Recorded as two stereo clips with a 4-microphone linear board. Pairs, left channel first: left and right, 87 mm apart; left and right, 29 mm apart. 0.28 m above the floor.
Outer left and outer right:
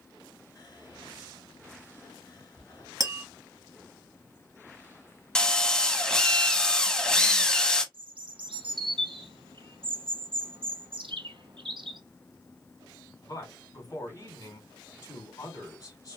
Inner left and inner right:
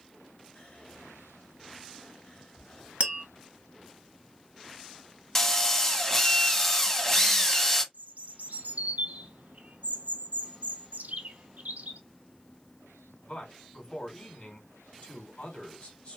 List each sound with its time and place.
0.6 s whispering: 45° left (ahead or behind), 2.5 m
3.0 s tapping: 50° right (ahead or behind), 0.9 m
5.3 s a drill: 10° left (ahead or behind), 0.7 m
7.9 s a bird: 75° right (ahead or behind), 0.5 m
13.2 s a man speaking: 40° left (ahead or behind), 2.5 m